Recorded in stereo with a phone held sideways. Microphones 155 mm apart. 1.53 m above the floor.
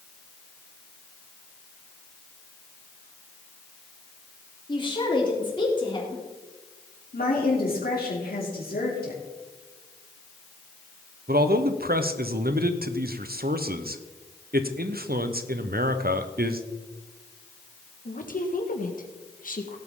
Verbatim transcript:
You surely didn't speak to him. My indiscretion has deserved it. But although the press is limited to these resources, its influence in America is... What do you think of it? She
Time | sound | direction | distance
4.7 | a woman speaking | 30° left (ahead or behind) | 3.5 m
7.1 | a woman speaking | 75° left (ahead or behind) | 3 m
11.3 | a man speaking | 80° right | 0.9 m
18.1 | a woman speaking | 60° left (ahead or behind) | 1.7 m